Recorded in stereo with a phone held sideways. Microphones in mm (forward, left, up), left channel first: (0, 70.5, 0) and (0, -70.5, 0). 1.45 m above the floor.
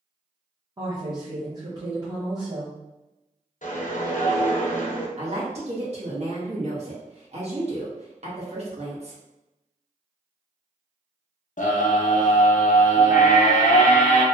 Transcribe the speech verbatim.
Arthur's feelings were played upon also. I like to give it to a man who knows it, as you do, at the first glance. Uh...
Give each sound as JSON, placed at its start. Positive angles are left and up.
{"t": 0.8, "sound": "a woman speaking", "side_deg": -30, "distance_m": 1.0}
{"t": 3.6, "sound": "a whoosh", "side_deg": 60, "distance_m": 0.8}
{"t": 5.2, "sound": "a woman speaking", "side_deg": -50, "distance_m": 1.2}
{"t": 11.6, "sound": "a scream", "side_deg": 65, "distance_m": 0.7}